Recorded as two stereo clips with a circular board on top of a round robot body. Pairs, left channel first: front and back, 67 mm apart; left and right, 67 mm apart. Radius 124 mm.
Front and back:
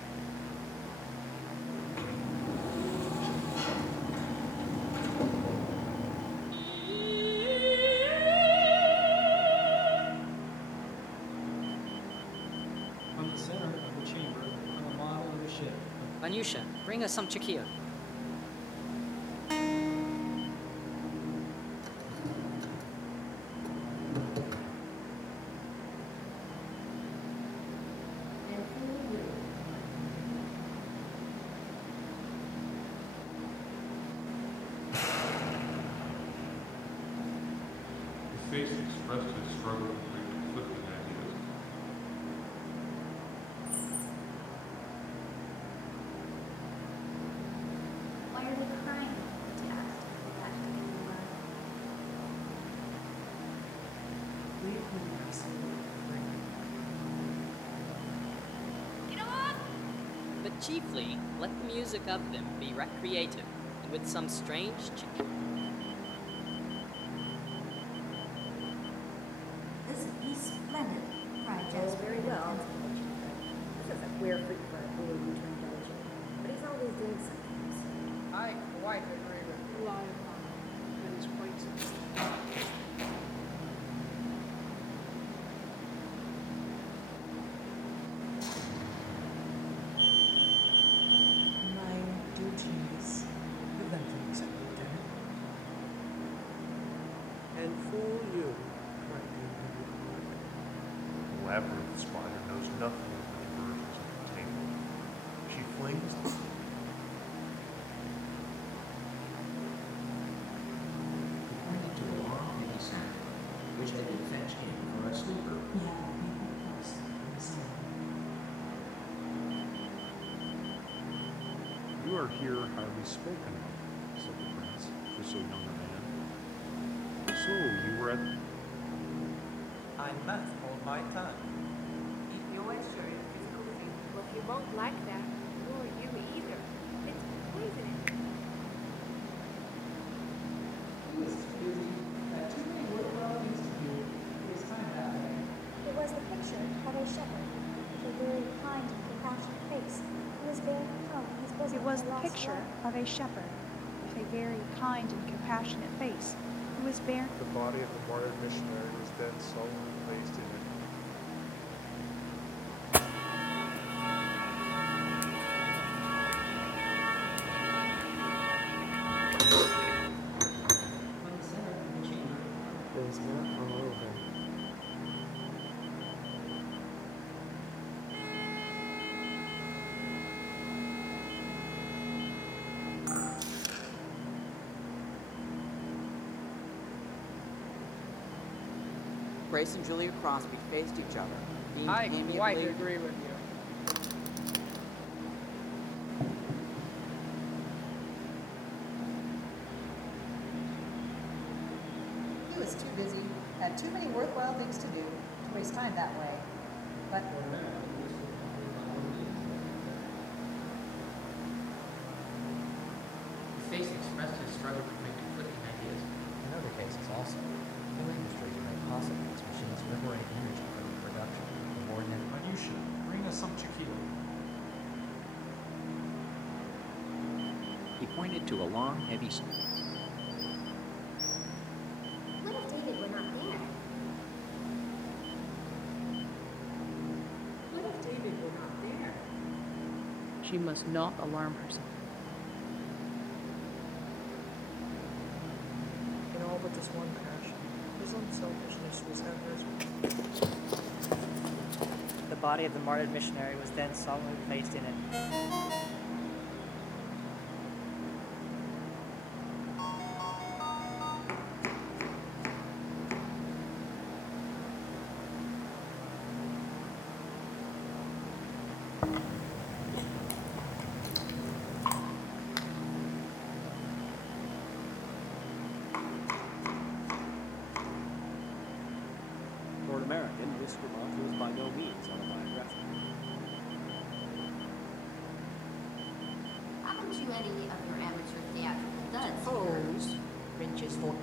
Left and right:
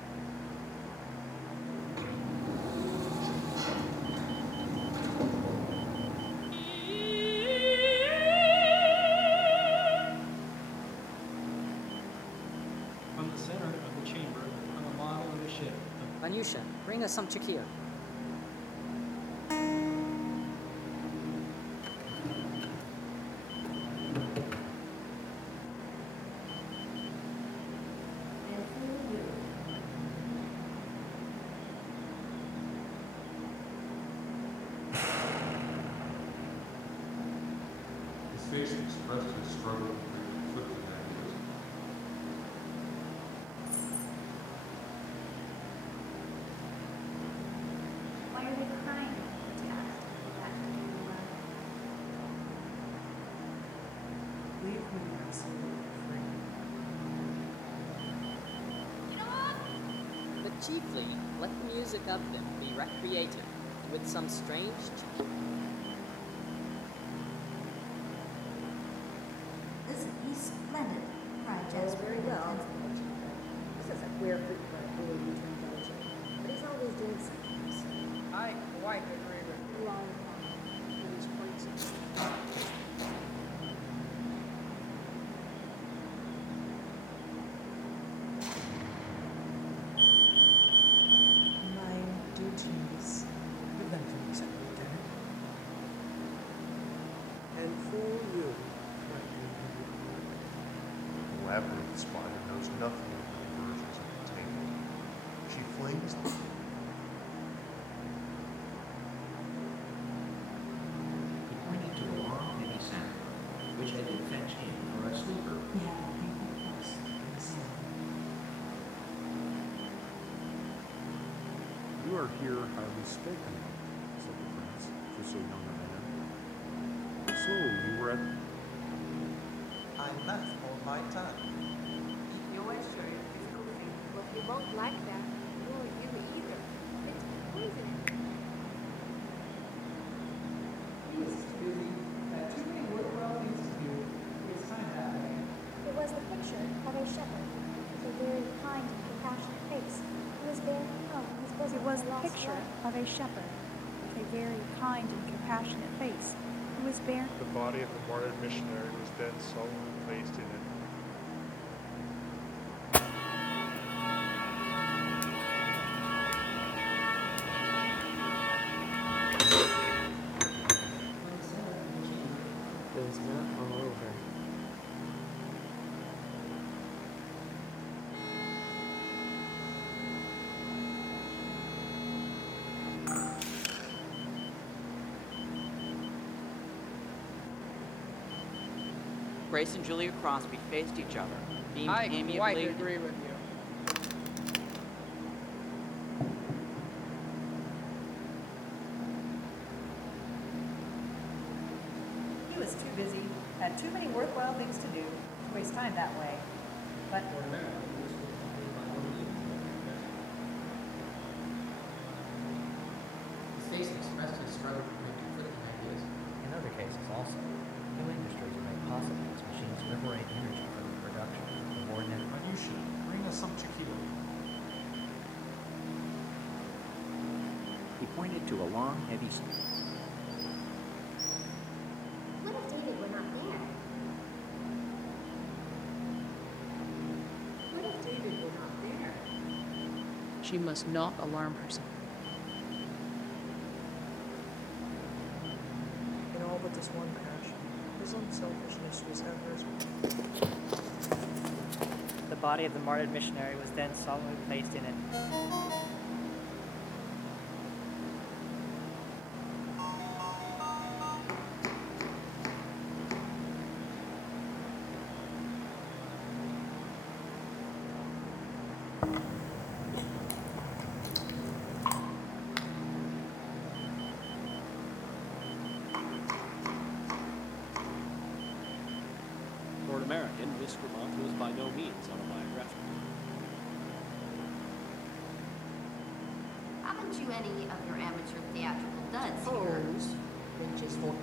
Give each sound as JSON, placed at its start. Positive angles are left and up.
{"t": 1.8, "sound": "a sliding door", "azimuth_deg": -55, "distance_m": 4.0}
{"t": 6.5, "sound": "singing", "azimuth_deg": 165, "distance_m": 3.5}
{"t": 13.2, "sound": "a man speaking", "azimuth_deg": 15, "distance_m": 4.0}
{"t": 16.2, "sound": "a man speaking", "azimuth_deg": 85, "distance_m": 1.2}
{"t": 19.5, "sound": "a guitar", "azimuth_deg": 80, "distance_m": 1.0}
{"t": 21.8, "sound": "a drawer", "azimuth_deg": 165, "distance_m": 4.0}
{"t": 28.4, "sound": "a woman speaking", "azimuth_deg": 30, "distance_m": 7.0}
{"t": 34.9, "sound": "an explosion", "azimuth_deg": -40, "distance_m": 3.0}
{"t": 38.3, "sound": "a man speaking", "azimuth_deg": 70, "distance_m": 6.5}
{"t": 43.7, "sound": "keys jangling", "azimuth_deg": 60, "distance_m": 4.0}
{"t": 48.3, "sound": "a woman speaking", "azimuth_deg": -35, "distance_m": 7.0}
{"t": 54.6, "sound": "a woman speaking", "azimuth_deg": 40, "distance_m": 3.5}
{"t": 59.1, "sound": "a shout", "azimuth_deg": 95, "distance_m": 4.5}
{"t": 60.4, "sound": "a man speaking", "azimuth_deg": 95, "distance_m": 1.5}
{"t": 65.2, "sound": "a thud", "azimuth_deg": -100, "distance_m": 1.2}
{"t": 69.9, "sound": "a woman speaking", "azimuth_deg": 125, "distance_m": 6.0}
{"t": 71.6, "sound": "a woman speaking", "azimuth_deg": 60, "distance_m": 3.0}
{"t": 78.3, "sound": "a woman speaking", "azimuth_deg": 40, "distance_m": 3.0}
{"t": 79.7, "sound": "a woman speaking", "azimuth_deg": -105, "distance_m": 1.8}
{"t": 81.8, "sound": "tape being pulled", "azimuth_deg": 75, "distance_m": 8.0}
{"t": 88.4, "sound": "an explosion", "azimuth_deg": -15, "distance_m": 4.0}
{"t": 90.0, "sound": "a fire alarm", "azimuth_deg": 145, "distance_m": 4.5}
{"t": 91.6, "sound": "a woman speaking", "azimuth_deg": 130, "distance_m": 3.0}
{"t": 93.8, "sound": "a man speaking", "azimuth_deg": 130, "distance_m": 3.0}
{"t": 97.5, "sound": "a woman speaking", "azimuth_deg": -125, "distance_m": 1.6}
{"t": 101.3, "sound": "a man speaking", "azimuth_deg": 120, "distance_m": 4.0}
{"t": 106.2, "sound": "a snare drum", "azimuth_deg": 135, "distance_m": 4.0}
{"t": 111.5, "sound": "a man speaking", "azimuth_deg": -25, "distance_m": 7.5}
{"t": 115.7, "sound": "a woman speaking", "azimuth_deg": -10, "distance_m": 5.5}
{"t": 122.0, "sound": "a man speaking", "azimuth_deg": -110, "distance_m": 1.4}
{"t": 127.3, "sound": "a guitar", "azimuth_deg": 135, "distance_m": 1.8}
{"t": 130.0, "sound": "a woman speaking", "azimuth_deg": 60, "distance_m": 4.0}
{"t": 132.5, "sound": "a woman speaking", "azimuth_deg": 130, "distance_m": 5.0}
{"t": 134.1, "sound": "a woman speaking", "azimuth_deg": 55, "distance_m": 2.5}
{"t": 138.1, "sound": "a finger snap", "azimuth_deg": 135, "distance_m": 0.7}
{"t": 141.1, "sound": "a woman speaking", "azimuth_deg": 35, "distance_m": 6.0}
{"t": 145.8, "sound": "a woman speaking", "azimuth_deg": -145, "distance_m": 2.5}
{"t": 151.7, "sound": "a woman speaking", "azimuth_deg": -60, "distance_m": 1.3}
{"t": 157.4, "sound": "a man speaking", "azimuth_deg": 15, "distance_m": 1.9}
{"t": 162.9, "sound": "an alarm", "azimuth_deg": 140, "distance_m": 1.3}
{"t": 169.2, "sound": "a bell", "azimuth_deg": -170, "distance_m": 1.2}
{"t": 171.2, "sound": "a man speaking", "azimuth_deg": 100, "distance_m": 4.5}
{"t": 172.9, "sound": "a man speaking", "azimuth_deg": 165, "distance_m": 2.0}
{"t": 178.1, "sound": "a violin", "azimuth_deg": 120, "distance_m": 1.9}
{"t": 183.1, "sound": "a camera shutter", "azimuth_deg": 160, "distance_m": 7.0}
{"t": 189.5, "sound": "a woman speaking", "azimuth_deg": 15, "distance_m": 1.2}
{"t": 191.9, "sound": "a woman speaking", "azimuth_deg": 20, "distance_m": 1.3}
{"t": 193.9, "sound": "a crack", "azimuth_deg": -165, "distance_m": 0.8}
{"t": 196.2, "sound": "knocking", "azimuth_deg": 165, "distance_m": 3.5}
{"t": 202.5, "sound": "a woman speaking", "azimuth_deg": 145, "distance_m": 4.0}
{"t": 207.3, "sound": "a man speaking", "azimuth_deg": 175, "distance_m": 6.5}
{"t": 213.6, "sound": "a man speaking", "azimuth_deg": 80, "distance_m": 8.0}
{"t": 216.4, "sound": "a man speaking", "azimuth_deg": -30, "distance_m": 4.0}
{"t": 222.3, "sound": "a man speaking", "azimuth_deg": 45, "distance_m": 4.0}
{"t": 228.0, "sound": "a man speaking", "azimuth_deg": -105, "distance_m": 1.1}
{"t": 229.5, "sound": "a bird", "azimuth_deg": 0, "distance_m": 7.5}
{"t": 232.4, "sound": "a woman speaking", "azimuth_deg": -45, "distance_m": 6.0}
{"t": 237.6, "sound": "a woman speaking", "azimuth_deg": -40, "distance_m": 7.0}
{"t": 240.4, "sound": "a woman speaking", "azimuth_deg": 175, "distance_m": 0.8}
{"t": 246.3, "sound": "a woman speaking", "azimuth_deg": 130, "distance_m": 2.0}
{"t": 249.8, "sound": "running footsteps", "azimuth_deg": -105, "distance_m": 0.6}
{"t": 252.3, "sound": "a man speaking", "azimuth_deg": 40, "distance_m": 1.1}
{"t": 255.1, "sound": "a ringtone", "azimuth_deg": 85, "distance_m": 1.7}
{"t": 259.8, "sound": "a ringtone", "azimuth_deg": -45, "distance_m": 3.5}
{"t": 261.3, "sound": "chopping", "azimuth_deg": 55, "distance_m": 2.5}
{"t": 269.0, "sound": "chewing", "azimuth_deg": 45, "distance_m": 1.8}
{"t": 272.6, "sound": "a finger snap", "azimuth_deg": 20, "distance_m": 3.0}
{"t": 275.9, "sound": "chopping", "azimuth_deg": -50, "distance_m": 5.5}
{"t": 279.9, "sound": "a man speaking", "azimuth_deg": 0, "distance_m": 1.7}
{"t": 286.8, "sound": "a woman speaking", "azimuth_deg": 5, "distance_m": 4.5}
{"t": 289.2, "sound": "a woman speaking", "azimuth_deg": -60, "distance_m": 2.5}